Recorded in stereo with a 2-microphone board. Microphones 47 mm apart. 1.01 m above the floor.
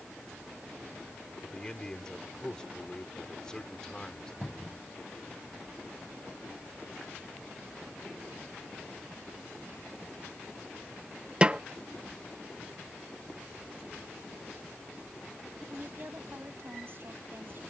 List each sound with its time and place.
1.4 s a man speaking: 15° left (ahead or behind)
4.4 s a cupboard door: 5° left (ahead or behind)
11.4 s a snare drum: 25° right (ahead or behind)
15.7 s a woman speaking: 50° right (ahead or behind)